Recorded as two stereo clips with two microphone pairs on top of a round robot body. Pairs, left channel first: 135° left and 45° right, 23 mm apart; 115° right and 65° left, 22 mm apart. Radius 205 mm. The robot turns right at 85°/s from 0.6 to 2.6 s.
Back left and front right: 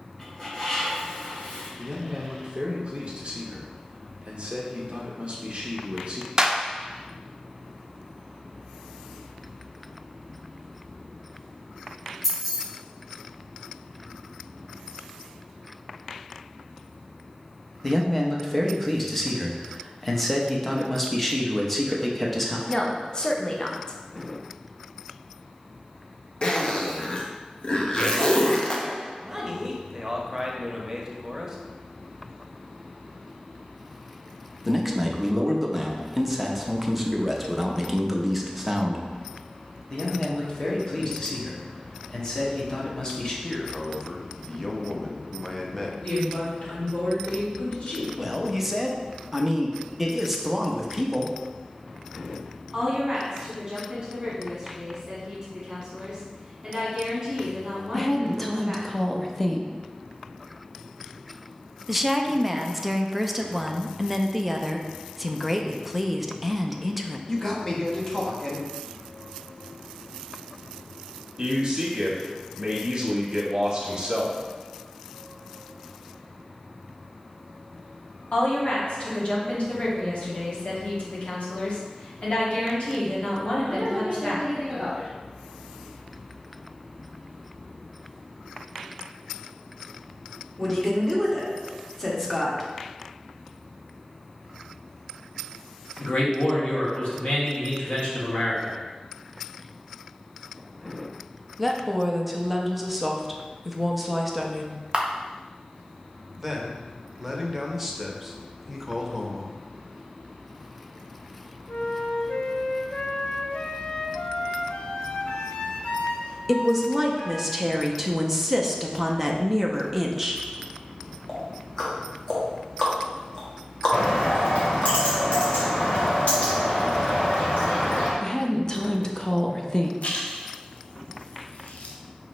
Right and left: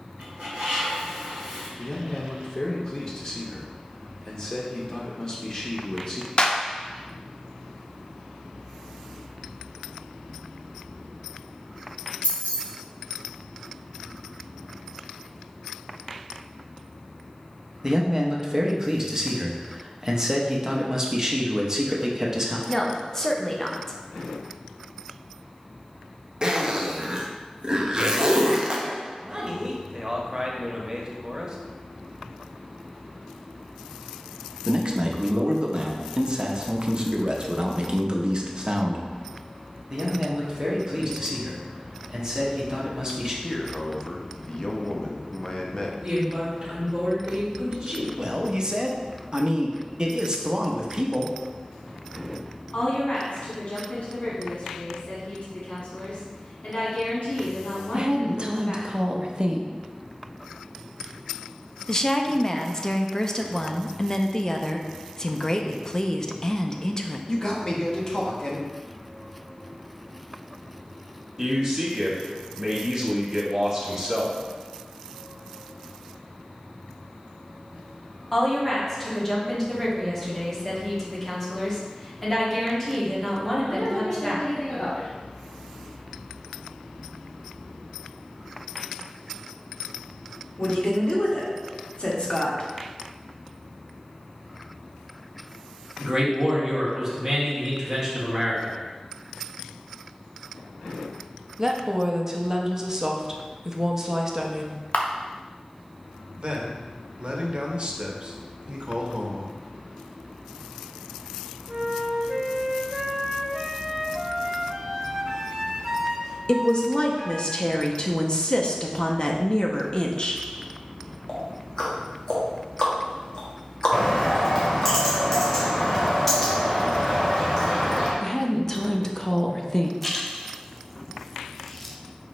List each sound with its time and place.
0.2 s a bird: 50° left, 1.5 m; by 1.7 s 145° left, 1.5 m
1.8 s a man speaking: 135° right, 0.9 m; by 6.3 s 65° right, 0.9 m
6.4 s a clap: 95° right, 0.8 m
12.2 s keys jangling: 130° right, 1.5 m
17.8 s a man speaking: 50° left, 1.0 m
22.7 s a woman speaking: 175° right, 0.8 m
26.4 s a zipper: 100° left, 0.9 m
29.2 s a man speaking: 15° left, 1.1 m
34.6 s a man speaking: 35° left, 0.9 m
39.9 s a man speaking: 95° left, 1.5 m
43.4 s a man speaking: 155° right, 0.9 m
46.0 s a woman speaking: 120° left, 1.9 m
48.2 s a man speaking: 25° left, 0.9 m
52.7 s a woman speaking: 110° right, 1.4 m
57.9 s a woman speaking: 50° left, 0.8 m
61.9 s a woman speaking: 110° right, 0.7 m
67.3 s a man speaking: 160° right, 1.2 m
71.4 s a man speaking: 10° left, 1.2 m
78.3 s a woman speaking: 165° left, 1.6 m
83.6 s a woman speaking: 125° right, 1.8 m
90.6 s a woman speaking: 140° right, 1.5 m
96.0 s a man speaking: 130° left, 1.8 m
101.6 s a woman speaking: 25° left, 0.8 m
104.9 s a camera shutter: 100° right, 0.6 m
106.4 s a man speaking: 30° left, 1.0 m
111.7 s a flute: 130° left, 0.8 m
116.5 s a woman speaking: 120° right, 0.8 m
121.3 s ticking: 165° right, 1.5 m
123.9 s a bird: 165° left, 0.6 m
128.2 s a woman speaking: 170° right, 0.7 m
130.0 s a splash: 165° left, 0.5 m